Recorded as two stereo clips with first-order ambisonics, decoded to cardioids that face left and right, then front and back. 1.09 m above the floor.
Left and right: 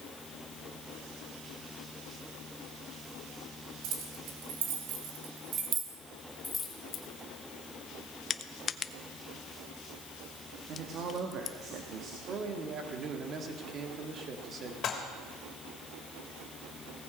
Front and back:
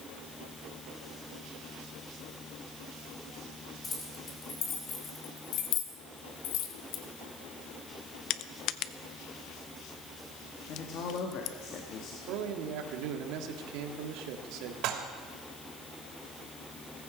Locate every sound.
3.8 s keys jangling: 70° right, 3.5 m; by 7.0 s 35° left, 1.8 m
8.3 s crushing: 30° left, 0.6 m
10.7 s a man speaking: 40° right, 2 m
12.3 s a man speaking: 150° right, 2 m
14.8 s dishes clattering: 145° left, 3 m